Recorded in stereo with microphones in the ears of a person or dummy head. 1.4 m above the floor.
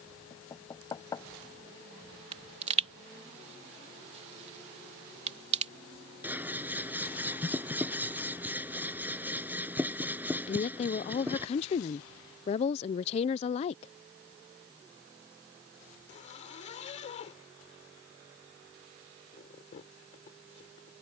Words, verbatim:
And yet they were all her countrymen, rebels and retainers alike.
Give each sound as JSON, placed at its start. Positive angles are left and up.
{"t": 0.3, "sound": "knocking", "side_deg": 25}
{"t": 2.3, "sound": "a pop", "side_deg": -40}
{"t": 6.2, "sound": "scissors", "side_deg": -10}
{"t": 10.5, "sound": "a woman speaking", "side_deg": 35}
{"t": 16.1, "sound": "a zipper", "side_deg": 40}